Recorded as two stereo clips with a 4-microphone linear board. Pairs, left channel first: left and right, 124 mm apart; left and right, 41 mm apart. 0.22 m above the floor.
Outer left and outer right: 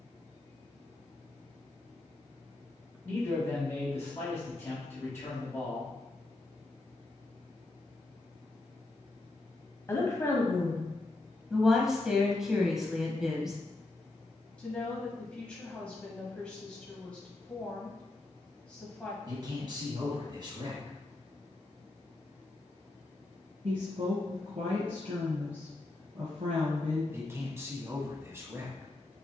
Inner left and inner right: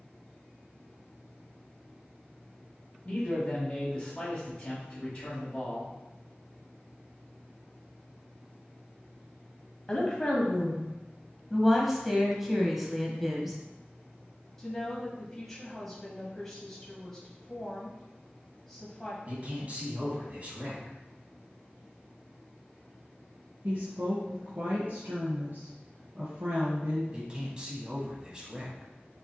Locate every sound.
3.0 s a man speaking: 20° left (ahead or behind), 1.4 m
9.9 s a woman speaking: 25° left (ahead or behind), 1.1 m
11.5 s a woman speaking: 5° right (ahead or behind), 1.0 m
14.6 s a woman speaking: 10° left (ahead or behind), 1.0 m
19.3 s a man speaking: 35° right (ahead or behind), 1.9 m
23.6 s a woman speaking: 50° right (ahead or behind), 1.5 m
27.1 s a man speaking: 20° right (ahead or behind), 1.2 m